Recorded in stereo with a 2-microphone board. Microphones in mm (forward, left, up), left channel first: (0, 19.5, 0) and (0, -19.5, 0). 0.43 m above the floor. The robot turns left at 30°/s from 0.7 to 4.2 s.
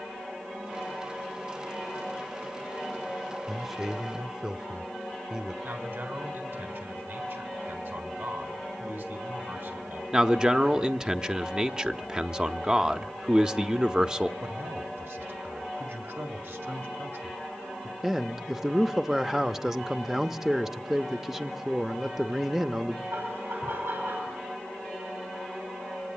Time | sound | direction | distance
3.5 | a man speaking | centre (ahead or behind) | 1.1 m
5.6 | a man speaking | 70° right (ahead or behind) | 4 m
10.1 | a man speaking | 20° right (ahead or behind) | 0.8 m
14.4 | a man speaking | 65° right (ahead or behind) | 2.0 m
18.0 | a man speaking | 10° right (ahead or behind) | 0.8 m
23.1 | laughter | 75° right (ahead or behind) | 8 m